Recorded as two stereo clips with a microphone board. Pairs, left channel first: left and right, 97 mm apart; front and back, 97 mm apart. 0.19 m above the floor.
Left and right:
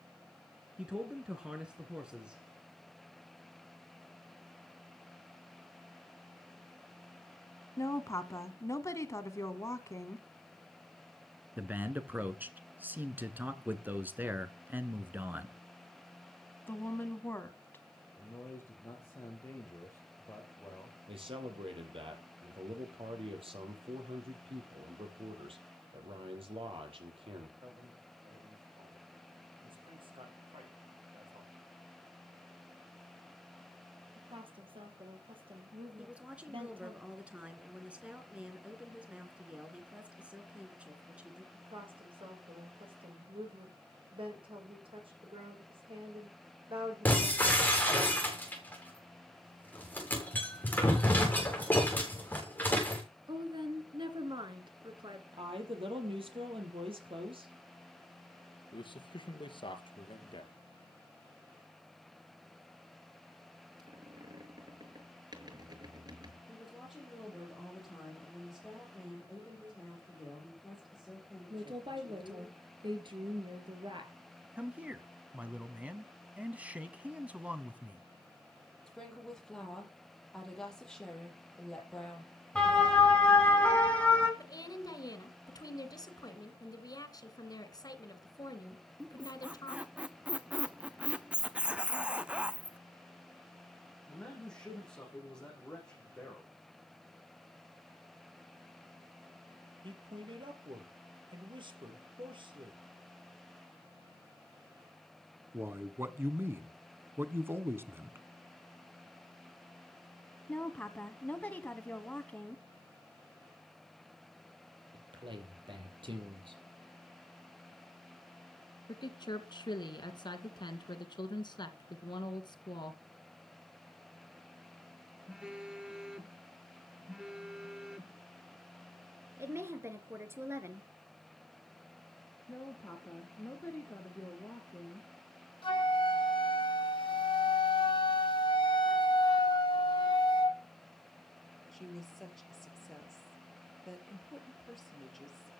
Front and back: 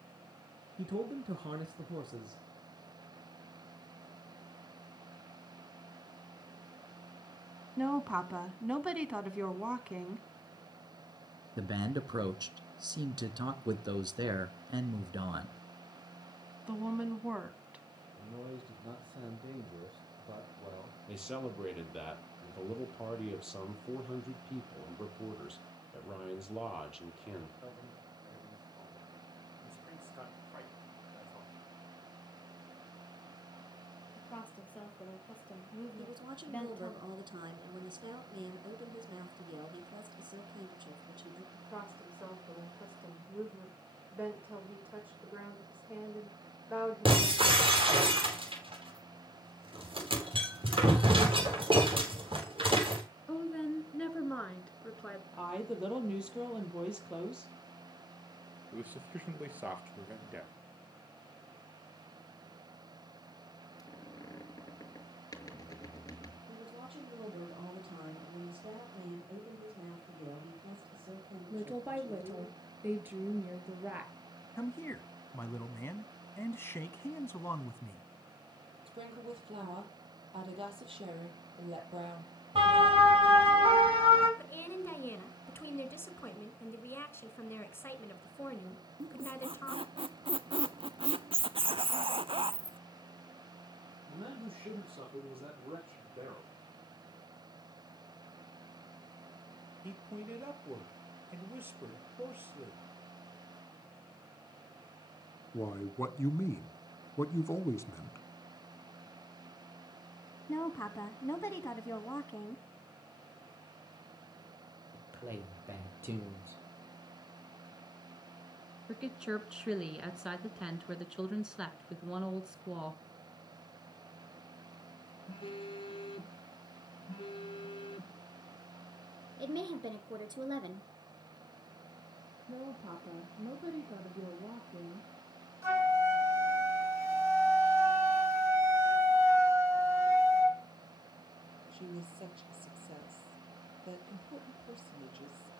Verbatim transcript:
He told them to harness the horses. No, Papa, nobody thought of your walking. The band approached, seemed to talk with those there, and moved on. The woman worked. The noise did not sound dangerous, but, well, they celebrated that with a little party of some four hundred people and reporters at Ryan's Lodge in Kent. Frost himself with a custom movement. He was watching Milburn all the time, and when the stout man opened his mouth to yell, he thrust a silk handkerchief, which he crossed himself with a custom movement, bent till he touched the ground with his hand and bowed his head. Oh, then, never mind, replied I, the little newsgirl in boy's clothes. It was sufficiently soft to prevent death. All the time, and when the stout man opened his mouth to yell, he thrust a silk handkerchief. Little by little, they drew near the rat. Come here, my little man, and shake hands along with me. Sprinkle with flour, add a glass of sherry, and let brown. But Anne and Diana, between their disappointment and the reaction from their excitement of the forenoon, could neither talk. The man who should have suffered was that wretch Beryl. He pointed upward and whispered hoarsely. Why, what you mean. What you've always meant. No, Papa. Nobody thought of your walking. Playing bad tunes. Cricket chirped shrilly outside the tent where the children slept with one old squaw. It may have been a quarter to eleven. No, Papa. Nobody thought of your walking. She was such a success that important personages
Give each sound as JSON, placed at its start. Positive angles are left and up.
{"t": 0.8, "sound": "a man speaking", "azimuth_deg": -170, "distance_m": 2.0}
{"t": 7.8, "sound": "a woman speaking", "azimuth_deg": 110, "distance_m": 1.5}
{"t": 11.6, "sound": "a man speaking", "azimuth_deg": -155, "distance_m": 1.9}
{"t": 16.7, "sound": "a woman speaking", "azimuth_deg": 120, "distance_m": 1.6}
{"t": 18.2, "sound": "a man speaking", "azimuth_deg": 155, "distance_m": 5.5}
{"t": 21.1, "sound": "a man speaking", "azimuth_deg": -95, "distance_m": 5.0}
{"t": 27.6, "sound": "a man speaking", "azimuth_deg": -115, "distance_m": 9.0}
{"t": 34.1, "sound": "a woman speaking", "azimuth_deg": -70, "distance_m": 5.5}
{"t": 36.0, "sound": "a woman speaking", "azimuth_deg": -165, "distance_m": 3.0}
{"t": 41.5, "sound": "a woman speaking", "azimuth_deg": -105, "distance_m": 10.0}
{"t": 47.0, "sound": "breaking glass", "azimuth_deg": 160, "distance_m": 8.5}
{"t": 53.3, "sound": "a woman speaking", "azimuth_deg": -75, "distance_m": 3.0}
{"t": 55.3, "sound": "a woman speaking", "azimuth_deg": -100, "distance_m": 5.0}
{"t": 58.7, "sound": "a man speaking", "azimuth_deg": 110, "distance_m": 3.0}
{"t": 63.8, "sound": "a squeak", "azimuth_deg": -50, "distance_m": 7.0}
{"t": 66.5, "sound": "a woman speaking", "azimuth_deg": 180, "distance_m": 7.0}
{"t": 71.5, "sound": "a woman speaking", "azimuth_deg": -115, "distance_m": 4.5}
{"t": 74.6, "sound": "a man speaking", "azimuth_deg": -30, "distance_m": 1.1}
{"t": 78.9, "sound": "a woman speaking", "azimuth_deg": 175, "distance_m": 7.0}
{"t": 82.5, "sound": "a siren", "azimuth_deg": 170, "distance_m": 4.5}
{"t": 84.4, "sound": "a woman speaking", "azimuth_deg": 60, "distance_m": 2.5}
{"t": 89.0, "sound": "a squeak", "azimuth_deg": -165, "distance_m": 0.7}
{"t": 94.1, "sound": "a man speaking", "azimuth_deg": 170, "distance_m": 8.5}
{"t": 99.8, "sound": "a man speaking", "azimuth_deg": -115, "distance_m": 3.5}
{"t": 105.5, "sound": "a man speaking", "azimuth_deg": -40, "distance_m": 1.4}
{"t": 110.5, "sound": "a woman speaking", "azimuth_deg": 30, "distance_m": 1.1}
{"t": 114.9, "sound": "a man speaking", "azimuth_deg": -115, "distance_m": 5.0}
{"t": 118.9, "sound": "a woman speaking", "azimuth_deg": 100, "distance_m": 2.5}
{"t": 125.3, "sound": "a phone buzzing", "azimuth_deg": -10, "distance_m": 1.1}
{"t": 129.4, "sound": "a woman speaking", "azimuth_deg": -150, "distance_m": 2.5}
{"t": 132.5, "sound": "a woman speaking", "azimuth_deg": 155, "distance_m": 2.5}
{"t": 135.6, "sound": "a flute", "azimuth_deg": 120, "distance_m": 5.5}
{"t": 141.7, "sound": "a woman speaking", "azimuth_deg": 175, "distance_m": 3.5}